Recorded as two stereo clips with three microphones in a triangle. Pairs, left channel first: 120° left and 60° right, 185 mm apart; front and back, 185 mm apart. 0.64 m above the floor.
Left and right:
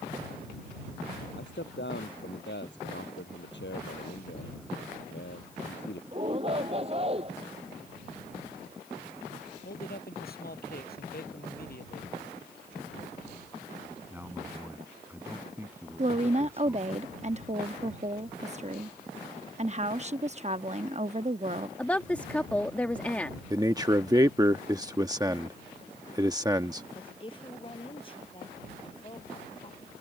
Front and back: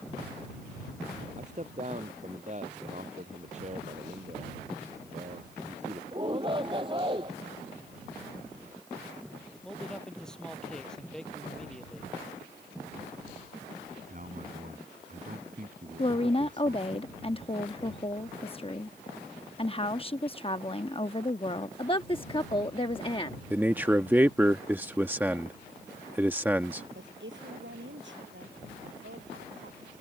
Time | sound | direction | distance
1.4 | a man speaking | 130° left | ?
6.1 | a shout | 115° right | ?
9.6 | a man speaking | 85° left | ?
14.1 | a man speaking | 140° right | ?
16.0 | a woman speaking | 40° right | ?
21.8 | a woman speaking | 40° left | ?
23.5 | a man speaking | 110° right | ?
26.9 | a woman speaking | straight behind | ?